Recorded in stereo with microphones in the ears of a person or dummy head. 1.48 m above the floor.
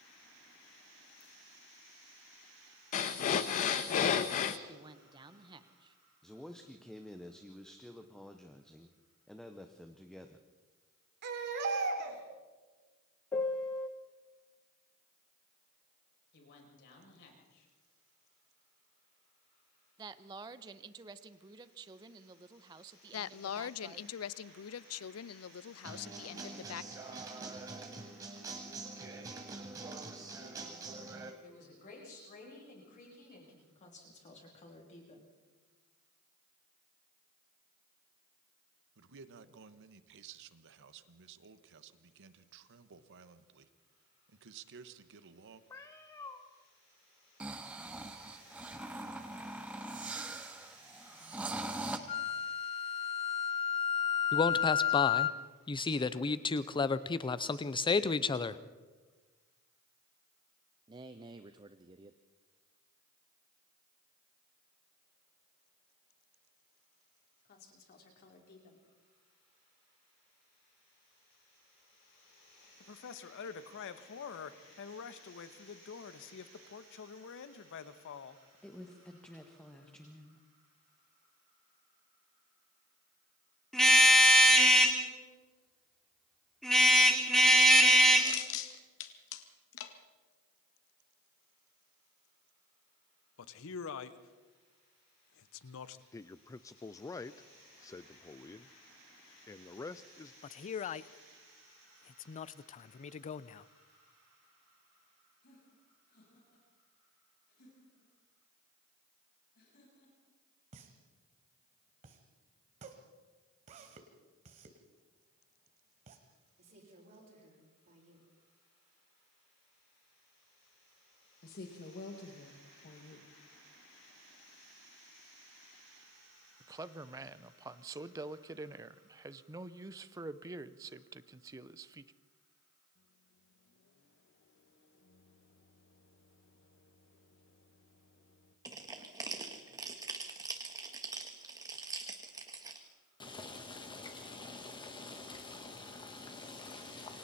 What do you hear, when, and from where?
1.2 s a ringtone: 10° left (ahead or behind), 7.5 m
2.9 s breathing: 40° left (ahead or behind), 0.9 m
4.7 s a man speaking: 25° right (ahead or behind), 1.2 m
6.2 s a man speaking: centre (ahead or behind), 0.9 m
11.2 s a baby crying: 55° right (ahead or behind), 2.5 m
13.3 s a piano: 10° left (ahead or behind), 0.7 m
16.3 s a man speaking: 65° left (ahead or behind), 7.5 m
20.0 s a woman speaking: 20° right (ahead or behind), 1.0 m
23.1 s a woman speaking: 70° left (ahead or behind), 0.6 m
25.8 s a guitar: 20° right (ahead or behind), 1.5 m
31.4 s a woman speaking: 45° left (ahead or behind), 7.5 m
33.8 s a woman speaking: 35° left (ahead or behind), 3 m
39.0 s a man speaking: 65° right (ahead or behind), 1.4 m
45.7 s a cat meowing: 20° left (ahead or behind), 2.5 m
47.4 s snoring: 5° right (ahead or behind), 1.3 m
52.1 s a flute: 35° left (ahead or behind), 0.8 m
54.3 s a man speaking: 25° left (ahead or behind), 0.6 m
60.9 s a man speaking: 25° right (ahead or behind), 0.7 m
67.5 s a woman speaking: 50° left (ahead or behind), 3.5 m
72.8 s a man speaking: 60° left (ahead or behind), 1.3 m
78.5 s a woman speaking: 5° left (ahead or behind), 1.6 m
83.7 s a car horn: centre (ahead or behind), 2 m
88.2 s crushing: 75° left (ahead or behind), 2.0 m
93.4 s a man speaking: 70° left (ahead or behind), 1.1 m
96.1 s a man speaking: 20° left (ahead or behind), 0.5 m
100.4 s a man speaking: 35° left (ahead or behind), 0.5 m
105.4 s laughter: 55° left (ahead or behind), 9.5 m
110.7 s a pop: 40° right (ahead or behind), 2 m
116.6 s a woman speaking: 45° right (ahead or behind), 6 m
121.4 s a woman speaking: 55° left (ahead or behind), 2 m
126.6 s a man speaking: 20° right (ahead or behind), 0.8 m
132.9 s a microwave: 60° left (ahead or behind), 1.5 m
138.7 s crushing: 20° right (ahead or behind), 1.8 m
143.2 s boiling: 25° left (ahead or behind), 1.6 m